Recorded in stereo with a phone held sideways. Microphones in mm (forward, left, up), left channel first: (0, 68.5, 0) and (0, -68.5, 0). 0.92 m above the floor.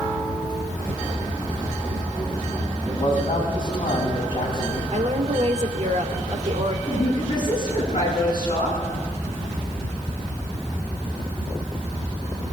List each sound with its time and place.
2.9 s a man speaking: 40° left (ahead or behind), 7.5 m
4.9 s a woman speaking: 55° right (ahead or behind), 2.5 m
6.9 s a woman speaking: 35° left (ahead or behind), 10 m